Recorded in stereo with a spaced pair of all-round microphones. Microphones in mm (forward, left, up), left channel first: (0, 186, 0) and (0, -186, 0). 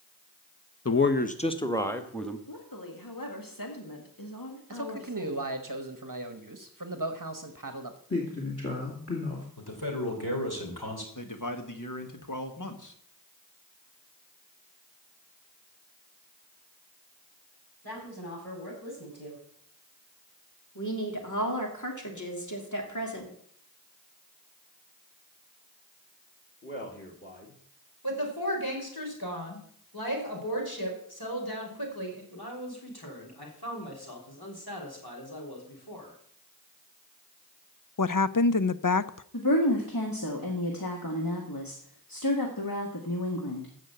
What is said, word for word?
The warriors just arrived with a. Luckily, however, sentiment is on I took the canoe I had chosen for my own use from the boathouse and paddled up. Speak to me, child. Do not. With the federal garrison constantly divided the year into twelve months. That was an offer worth listening to. We need all our cartridges just at present. Well, he replied. With the four gangsters gone, life aboard ship settled down quickly. When I was returned, I found myself as unsatisfied as I was before. What happened in the back? The burning of Canso and the attack on Annapolis stirred up the wrath of New England.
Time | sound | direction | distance
0.8 | a man speaking | 40° left (ahead or behind) | 0.6 m
2.5 | a woman speaking | 60° left (ahead or behind) | 2 m
4.7 | a man speaking | 55° right (ahead or behind) | 1.1 m
8.1 | a man speaking | 40° left (ahead or behind) | 2.5 m
9.6 | a man speaking | 80° left | 3.5 m
11.2 | a man speaking | 55° left (ahead or behind) | 1.6 m
17.8 | a woman speaking | 40° left (ahead or behind) | 7 m
20.8 | a woman speaking | 50° left (ahead or behind) | 3 m
26.6 | a man speaking | 30° left (ahead or behind) | 2.5 m
28.0 | a woman speaking | 70° left (ahead or behind) | 4 m
32.3 | a man speaking | 80° left | 3.5 m
38.0 | a woman speaking | 55° left (ahead or behind) | 0.5 m
39.3 | a woman speaking | 65° left (ahead or behind) | 1.8 m